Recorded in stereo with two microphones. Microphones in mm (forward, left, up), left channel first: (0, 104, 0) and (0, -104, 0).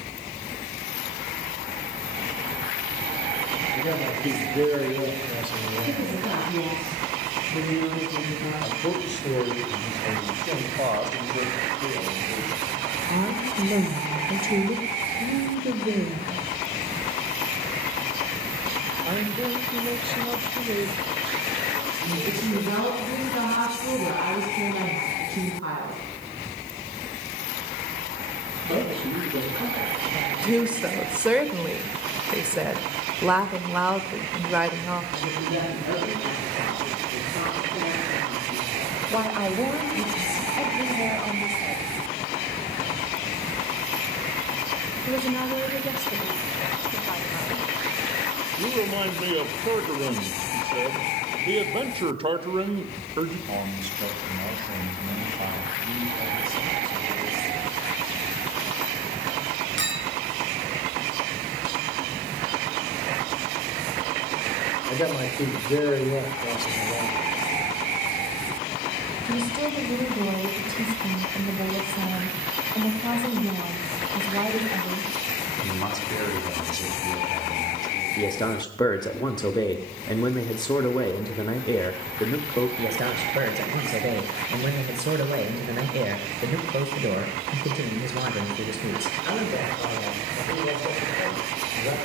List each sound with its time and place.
3.7 s a man speaking: 25° right (ahead or behind), 5.5 m
5.8 s a woman speaking: 40° right (ahead or behind), 6 m
8.6 s a man speaking: 30° left (ahead or behind), 1.5 m
10.4 s a man speaking: 35° right (ahead or behind), 2 m
13.1 s a woman speaking: 40° right (ahead or behind), 1.4 m
19.1 s a man speaking: 25° right (ahead or behind), 1.0 m
22.1 s a woman speaking: 70° right (ahead or behind), 3.5 m
28.6 s a man speaking: 25° right (ahead or behind), 5 m
30.4 s a woman speaking: 5° right (ahead or behind), 0.9 m
35.1 s a woman speaking: 85° right, 8 m
39.1 s a woman speaking: 5° right (ahead or behind), 1.9 m
45.1 s a woman speaking: 15° left (ahead or behind), 1.2 m
48.6 s a man speaking: 25° right (ahead or behind), 1.0 m
53.5 s a man speaking: 40° right (ahead or behind), 2.5 m
59.8 s a clink: 55° right (ahead or behind), 1.3 m
64.9 s a man speaking: 20° left (ahead or behind), 1.4 m
69.2 s a woman speaking: 20° right (ahead or behind), 2.5 m
75.6 s a man speaking: 15° left (ahead or behind), 2.5 m
78.2 s a man speaking: 20° left (ahead or behind), 0.9 m
82.8 s a man speaking: 50° right (ahead or behind), 1.3 m
89.2 s a man speaking: 65° right (ahead or behind), 5 m